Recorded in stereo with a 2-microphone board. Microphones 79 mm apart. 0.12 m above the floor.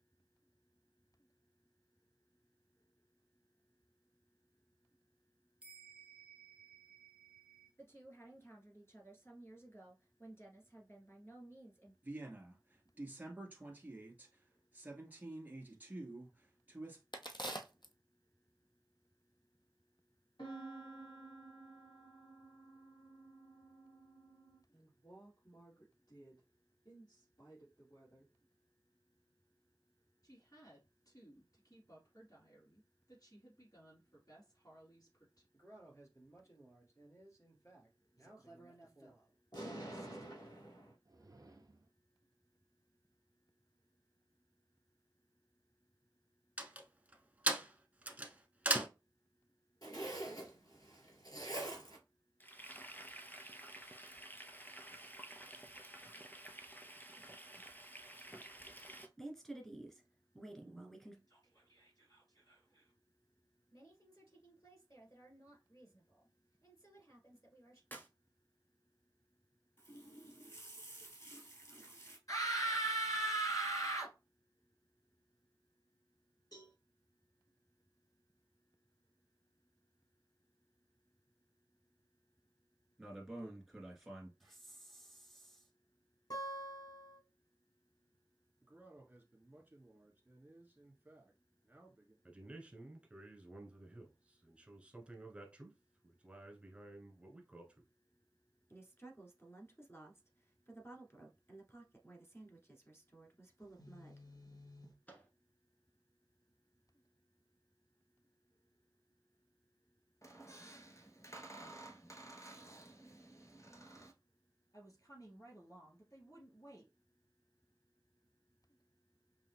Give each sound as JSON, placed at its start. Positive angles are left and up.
{"t": 5.6, "sound": "a bell", "side_deg": -15, "distance_m": 0.9}
{"t": 7.8, "sound": "a woman speaking", "side_deg": 35, "distance_m": 1.5}
{"t": 12.0, "sound": "a man speaking", "side_deg": -20, "distance_m": 1.6}
{"t": 17.1, "sound": "a crack", "side_deg": 80, "distance_m": 0.8}
{"t": 20.4, "sound": "a piano", "side_deg": 85, "distance_m": 3.0}
{"t": 24.7, "sound": "a woman speaking", "side_deg": 60, "distance_m": 3.0}
{"t": 30.2, "sound": "a woman speaking", "side_deg": 55, "distance_m": 2.5}
{"t": 35.5, "sound": "a man speaking", "side_deg": 40, "distance_m": 1.9}
{"t": 38.2, "sound": "a man speaking", "side_deg": 50, "distance_m": 1.6}
{"t": 39.5, "sound": "an explosion", "side_deg": 60, "distance_m": 2.5}
{"t": 41.0, "sound": "a whoosh", "side_deg": -55, "distance_m": 1.0}
{"t": 46.6, "sound": "a door slam", "side_deg": -20, "distance_m": 0.7}
{"t": 49.8, "sound": "a zipper", "side_deg": 55, "distance_m": 2.0}
{"t": 52.4, "sound": "frying", "side_deg": 25, "distance_m": 0.5}
{"t": 59.2, "sound": "a woman speaking", "side_deg": 5, "distance_m": 1.3}
{"t": 61.3, "sound": "whispering", "side_deg": 55, "distance_m": 3.0}
{"t": 63.7, "sound": "a woman speaking", "side_deg": 50, "distance_m": 2.5}
{"t": 67.9, "sound": "a clap", "side_deg": 25, "distance_m": 0.9}
{"t": 69.8, "sound": "a running tap", "side_deg": 40, "distance_m": 1.7}
{"t": 72.3, "sound": "a scream", "side_deg": 45, "distance_m": 1.6}
{"t": 76.5, "sound": "a cowbell", "side_deg": 55, "distance_m": 3.0}
{"t": 83.0, "sound": "a man speaking", "side_deg": 0, "distance_m": 1.7}
{"t": 84.4, "sound": "a hiss", "side_deg": 0, "distance_m": 1.8}
{"t": 86.3, "sound": "a guitar", "side_deg": 60, "distance_m": 3.5}
{"t": 88.6, "sound": "a man speaking", "side_deg": -20, "distance_m": 1.3}
{"t": 92.2, "sound": "a man speaking", "side_deg": -15, "distance_m": 1.2}
{"t": 98.7, "sound": "a woman speaking", "side_deg": 35, "distance_m": 1.2}
{"t": 103.6, "sound": "a phone buzzing", "side_deg": 55, "distance_m": 3.5}
{"t": 105.1, "sound": "a microwave", "side_deg": 20, "distance_m": 1.0}
{"t": 110.2, "sound": "a squeak", "side_deg": 45, "distance_m": 0.9}
{"t": 114.7, "sound": "a woman speaking", "side_deg": 50, "distance_m": 3.5}